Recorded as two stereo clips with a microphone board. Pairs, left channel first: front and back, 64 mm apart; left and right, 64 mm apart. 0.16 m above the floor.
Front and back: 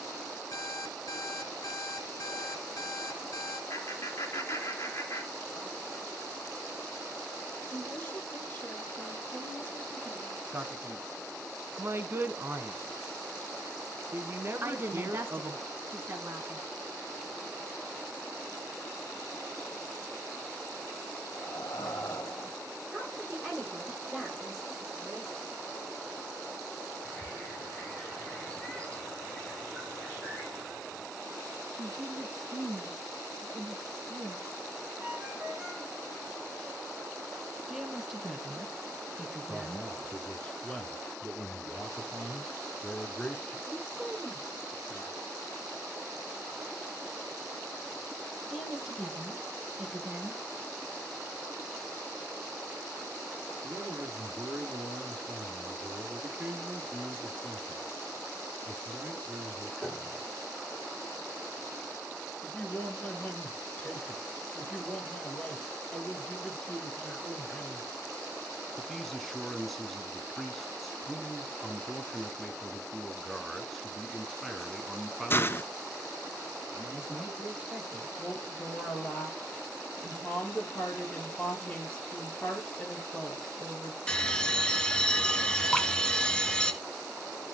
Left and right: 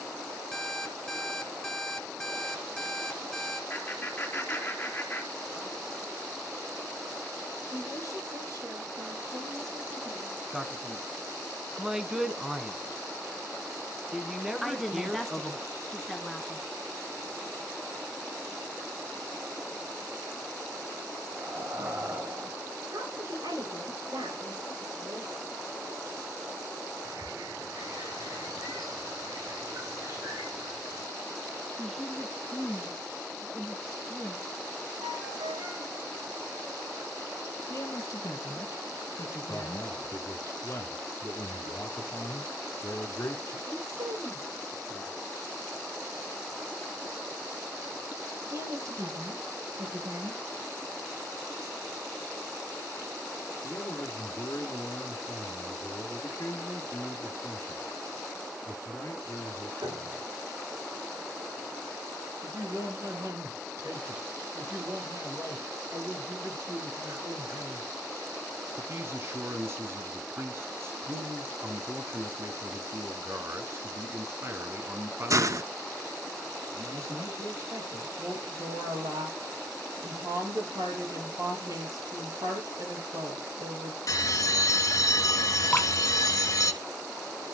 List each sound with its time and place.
0.5 s an alarm clock: 10° left, 1.5 m
3.7 s laughter: 25° left, 2.5 m
7.7 s a woman speaking: 65° right, 4 m
10.5 s a man speaking: 165° right, 1.2 m
14.6 s a woman speaking: 175° left, 1.1 m
21.3 s breathing: 35° right, 0.7 m
22.9 s a woman speaking: 95° right, 8.5 m
27.0 s a bird: 75° right, 6 m
31.8 s a woman speaking: 175° right, 1.6 m
35.0 s a ringtone: 100° right, 6 m
37.7 s a woman speaking: 100° left, 1.4 m
39.5 s a man speaking: 65° left, 2.0 m
43.7 s a man speaking: 95° right, 9 m
48.5 s a woman speaking: 105° right, 3 m
53.6 s a man speaking: 115° left, 2.5 m
59.8 s a piano: 95° right, 7.5 m
62.4 s a man speaking: 70° right, 2.5 m
68.8 s a man speaking: 90° right, 1.3 m
75.3 s a hiss: 55° right, 0.5 m
76.7 s a man speaking: 110° right, 3 m
78.2 s a woman speaking: 75° right, 4 m
84.1 s a bell: 75° left, 1.5 m
85.7 s dripping: 65° left, 1.5 m